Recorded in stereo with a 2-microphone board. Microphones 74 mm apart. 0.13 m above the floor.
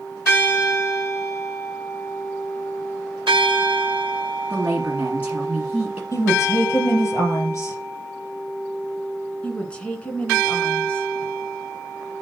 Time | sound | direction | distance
4.5 | a woman speaking | 20° right (ahead or behind) | 1.7 m
6.1 | a woman speaking | 45° left (ahead or behind) | 2.5 m
9.4 | a woman speaking | 15° left (ahead or behind) | 1.7 m